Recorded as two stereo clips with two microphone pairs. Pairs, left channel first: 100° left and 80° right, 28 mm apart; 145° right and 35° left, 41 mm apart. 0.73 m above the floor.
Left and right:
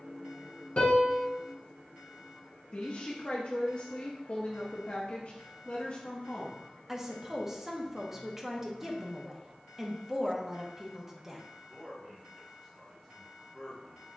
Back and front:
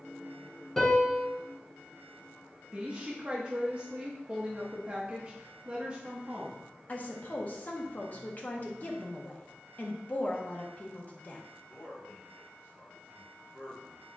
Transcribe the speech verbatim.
"These?" she cried joyously, holding up a package. "Letters from home." "I suppose some folks would try to give them away and bore a lot of people to death." "Bore me," said Snarky. "Burden."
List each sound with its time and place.
0.8 s a piano: 135° left, 1.3 m
2.7 s a woman speaking: 85° left, 0.7 m
6.9 s a woman speaking: 145° right, 0.9 m
11.7 s a man speaking: 175° right, 2 m